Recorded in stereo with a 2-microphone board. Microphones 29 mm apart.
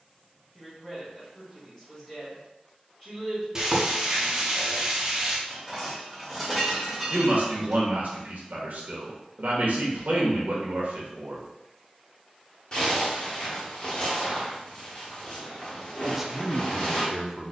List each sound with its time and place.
0.6 s a woman speaking: 15° left (ahead or behind), 1.9 m
3.5 s frying: 20° right (ahead or behind), 0.8 m
5.5 s dishes clattering: 5° right (ahead or behind), 1.8 m
7.1 s a man speaking: 70° right (ahead or behind), 1.3 m
12.7 s a zipper: 35° left (ahead or behind), 1.3 m
16.1 s a man speaking: 10° right (ahead or behind), 0.6 m